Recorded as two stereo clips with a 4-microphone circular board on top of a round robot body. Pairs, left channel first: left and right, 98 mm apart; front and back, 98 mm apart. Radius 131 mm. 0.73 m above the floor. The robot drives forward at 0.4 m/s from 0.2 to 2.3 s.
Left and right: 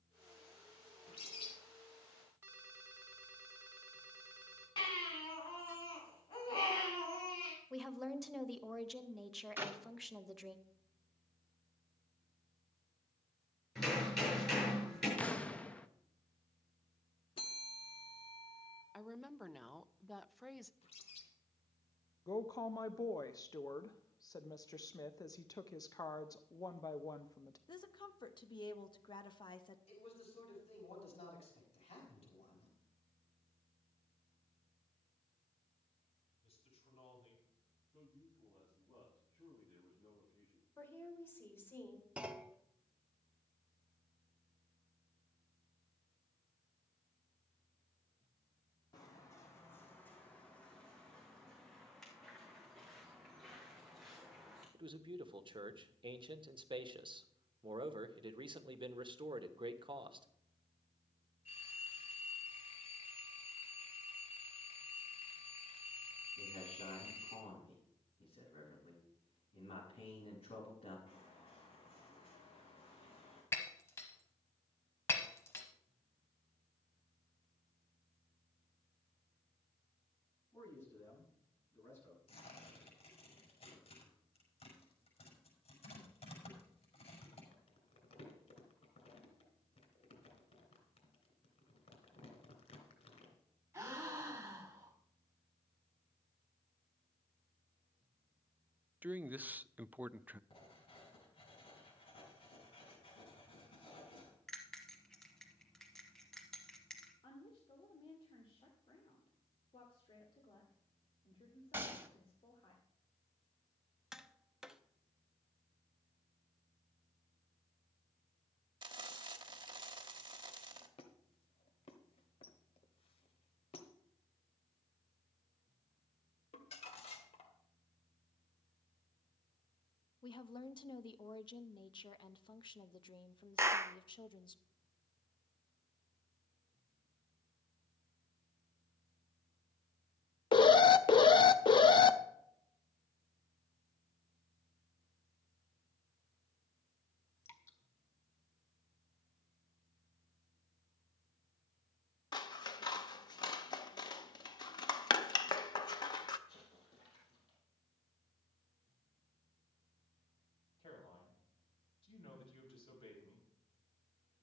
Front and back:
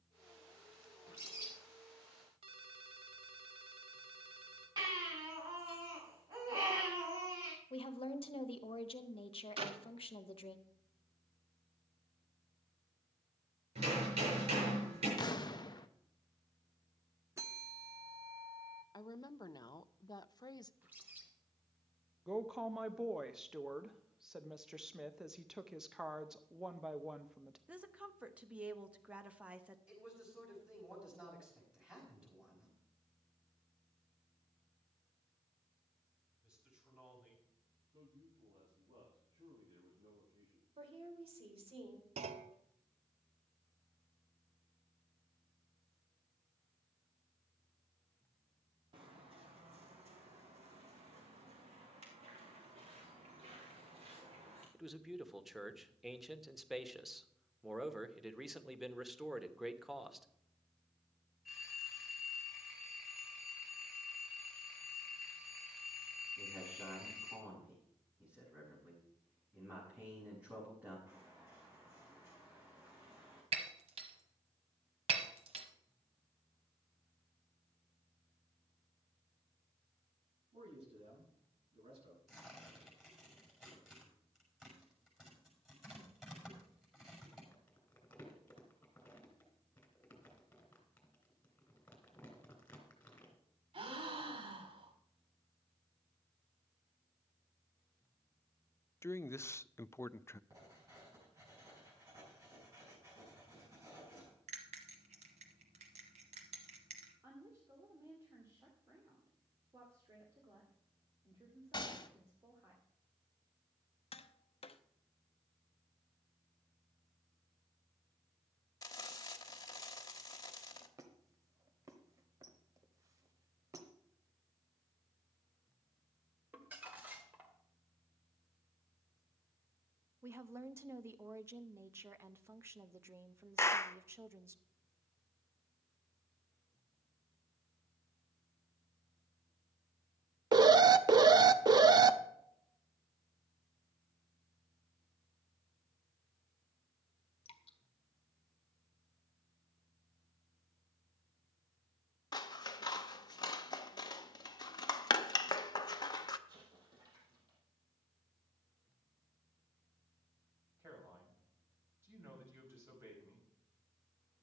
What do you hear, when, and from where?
1.1 s a bird: 115° left, 4 m; by 1.6 s 120° left, 4 m
2.4 s a ringtone: 155° right, 1.6 m
4.8 s a baby crying: 130° left, 6 m
7.7 s a woman speaking: straight ahead, 1.3 m
9.6 s a clap: 155° right, 1.5 m
13.8 s hammering: straight behind, 7.5 m
15.2 s an explosion: 20° left, 0.9 m
17.4 s a bell: 120° left, 1.3 m
18.9 s a woman speaking: straight ahead, 0.6 m
20.8 s a bird: 105° left, 1.4 m
22.3 s a woman speaking: 100° left, 0.8 m
27.7 s a woman speaking: 105° left, 1.4 m
29.9 s a man speaking: 100° left, 5.5 m
36.4 s a man speaking: 100° left, 5.5 m
37.9 s a man speaking: 155° left, 7.5 m
40.8 s a woman speaking: 160° left, 3.5 m
42.2 s a clunk: 170° right, 0.6 m
48.9 s footsteps: 140° left, 1.3 m; by 54.6 s 175° right, 4.5 m
54.7 s a man speaking: 95° right, 1.2 m
61.5 s a phone ringing: 95° left, 3.5 m
66.4 s a man speaking: 110° left, 6 m
71.1 s footsteps: 115° left, 5.5 m
73.5 s breaking glass: 155° left, 1.1 m
80.5 s a man speaking: 155° left, 7 m
82.3 s tearing paper: 95° left, 7 m
87.5 s crumpling: 75° left, 2.5 m
93.7 s a gasp: 155° right, 2.5 m
99.0 s a man speaking: 35° right, 0.5 m
100.5 s writing: 120° left, 6 m
104.5 s a bell: 175° left, 0.8 m
107.2 s a woman speaking: 120° left, 2 m
111.7 s a gunshot: 30° right, 1.6 m
114.1 s tapping: 5° right, 0.8 m
118.8 s frying: 50° right, 1.3 m
121.0 s a squeak: 120° left, 1.0 m
126.5 s crumpling: 105° left, 1.6 m
130.2 s a woman speaking: 120° left, 0.8 m
133.6 s a clap: 45° right, 0.7 m
140.5 s an alarm: 130° left, 0.6 m
147.4 s dripping: 25° left, 1.2 m
152.3 s scissors: 45° left, 0.7 m
156.5 s an explosion: 130° left, 4 m
160.8 s a man speaking: 115° left, 5 m